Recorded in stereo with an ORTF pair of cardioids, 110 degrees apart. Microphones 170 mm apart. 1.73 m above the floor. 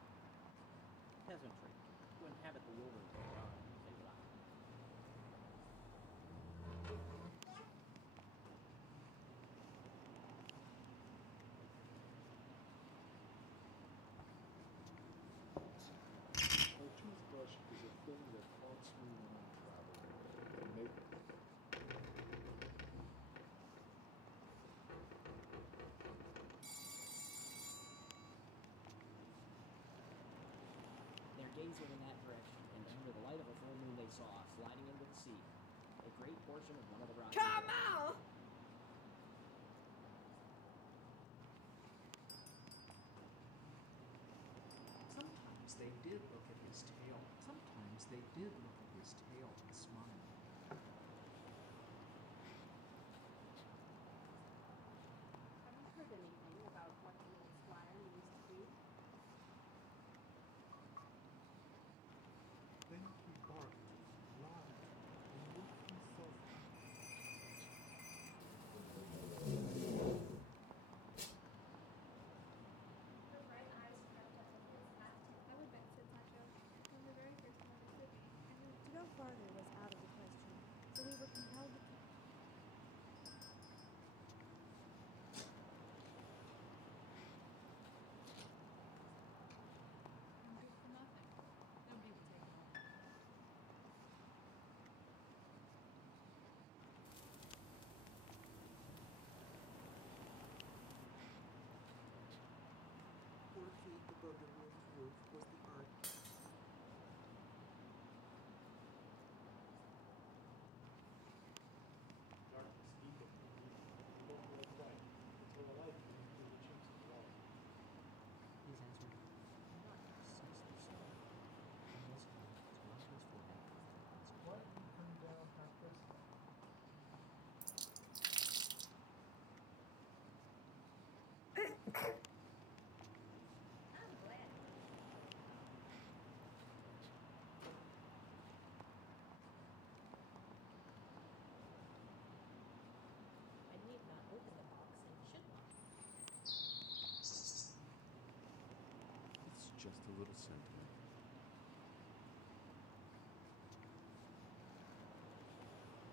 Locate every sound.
1.2 s a man speaking: straight ahead, 0.8 m
3.1 s a sliding door: 10° left, 2.5 m
7.4 s a child speaking: 70° left, 3 m
14.2 s writing: 20° left, 2 m
16.8 s a man speaking: 50° left, 4.5 m
19.9 s a squeak: 70° left, 7.5 m
26.6 s a phone ringing: straight ahead, 3 m
31.4 s a man speaking: 30° left, 1.5 m
37.3 s a shout: 55° left, 2 m
42.3 s a doorbell: 65° left, 7.5 m
45.1 s a woman speaking: 55° left, 5 m
47.4 s a woman speaking: 5° right, 2.5 m
50.7 s knocking: straight ahead, 0.9 m
55.6 s a woman speaking: 20° left, 2.5 m
60.7 s knocking: 40° left, 3.5 m
62.9 s a man speaking: 10° left, 1.8 m
66.7 s a bell: 65° left, 5.5 m
68.4 s tape being pulled: 55° left, 5 m
73.3 s a woman speaking: 65° left, 6 m
75.5 s a woman speaking: 50° left, 5 m
78.8 s a woman speaking: 15° left, 0.9 m
81.0 s a doorbell: 55° left, 4 m
85.3 s tape being pulled: 70° left, 9 m
90.4 s a woman speaking: 65° left, 3 m
92.7 s a piano: 50° left, 1.1 m
97.0 s a thud: 30° left, 3.5 m
103.5 s a woman speaking: straight ahead, 4 m
106.0 s breaking glass: straight ahead, 2.5 m
112.5 s a man speaking: 60° left, 6 m
118.7 s a man speaking: 15° right, 1.5 m
124.4 s a man speaking: 65° left, 5 m
127.6 s a splash: 25° right, 0.5 m
131.6 s a sneeze: 20° left, 0.6 m
133.9 s a woman speaking: 55° left, 4 m
137.6 s a microwave: 60° left, 3 m
143.7 s a woman speaking: 65° left, 5.5 m
145.7 s a bird: 60° left, 2.0 m
149.5 s a man speaking: 50° left, 1.0 m